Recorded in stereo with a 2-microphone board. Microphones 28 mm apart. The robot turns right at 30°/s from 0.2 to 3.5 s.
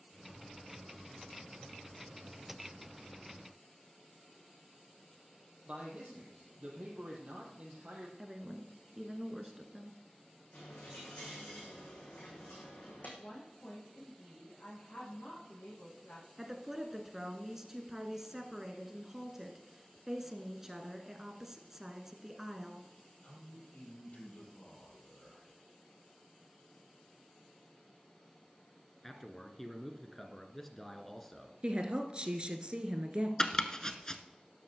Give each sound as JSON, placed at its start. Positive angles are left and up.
{"t": 5.7, "sound": "a man speaking", "side_deg": -50, "distance_m": 4.5}
{"t": 8.2, "sound": "a woman speaking", "side_deg": -10, "distance_m": 1.3}
{"t": 10.5, "sound": "a dropped coin", "side_deg": 80, "distance_m": 3.5}
{"t": 13.2, "sound": "a woman speaking", "side_deg": 65, "distance_m": 6.0}
{"t": 16.4, "sound": "a woman speaking", "side_deg": -15, "distance_m": 1.3}
{"t": 23.2, "sound": "a man speaking", "side_deg": 60, "distance_m": 3.5}
{"t": 29.0, "sound": "a man speaking", "side_deg": 10, "distance_m": 1.4}
{"t": 31.6, "sound": "a woman speaking", "side_deg": -35, "distance_m": 1.3}
{"t": 33.4, "sound": "chopping", "side_deg": 25, "distance_m": 0.8}